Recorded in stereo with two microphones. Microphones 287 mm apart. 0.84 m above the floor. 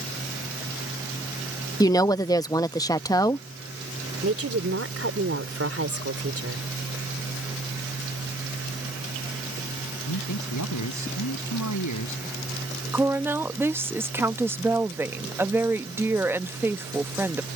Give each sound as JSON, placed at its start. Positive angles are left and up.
{"t": 1.8, "sound": "a woman speaking", "side_deg": 10}
{"t": 4.2, "sound": "a woman speaking", "side_deg": -50}
{"t": 10.1, "sound": "a man speaking", "side_deg": 85}
{"t": 12.9, "sound": "a woman speaking", "side_deg": -10}